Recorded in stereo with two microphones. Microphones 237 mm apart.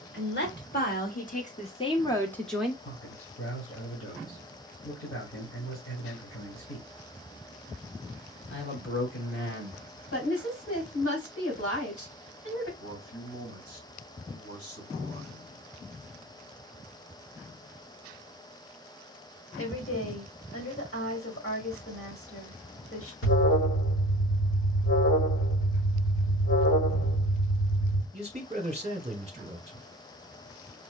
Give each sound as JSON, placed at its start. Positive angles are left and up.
{"t": 0.1, "sound": "a woman speaking", "side_deg": 50, "distance_m": 2.0}
{"t": 2.8, "sound": "a man speaking", "side_deg": 65, "distance_m": 2.5}
{"t": 8.5, "sound": "a man speaking", "side_deg": 55, "distance_m": 2.0}
{"t": 10.1, "sound": "a woman speaking", "side_deg": 65, "distance_m": 3.0}
{"t": 12.8, "sound": "a man speaking", "side_deg": 75, "distance_m": 2.5}
{"t": 19.6, "sound": "a woman speaking", "side_deg": 65, "distance_m": 2.5}
{"t": 23.2, "sound": "an alarm", "side_deg": 60, "distance_m": 3.5}
{"t": 28.1, "sound": "a man speaking", "side_deg": -25, "distance_m": 1.4}